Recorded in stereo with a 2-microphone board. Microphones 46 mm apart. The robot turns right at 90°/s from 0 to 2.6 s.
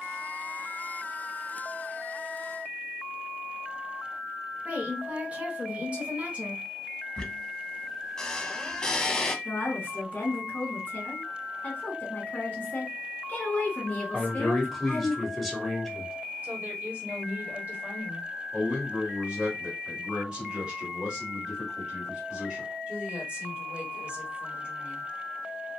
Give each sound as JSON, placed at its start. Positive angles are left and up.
{"t": 4.7, "sound": "a woman speaking", "side_deg": -30, "distance_m": 1.6}
{"t": 7.2, "sound": "a squeak", "side_deg": 15, "distance_m": 0.6}
{"t": 9.4, "sound": "a woman speaking", "side_deg": 40, "distance_m": 1.6}
{"t": 14.1, "sound": "a man speaking", "side_deg": 5, "distance_m": 1.0}
{"t": 16.4, "sound": "a woman speaking", "side_deg": -35, "distance_m": 1.6}
{"t": 18.5, "sound": "a man speaking", "side_deg": -20, "distance_m": 1.4}
{"t": 22.9, "sound": "a woman speaking", "side_deg": -35, "distance_m": 1.4}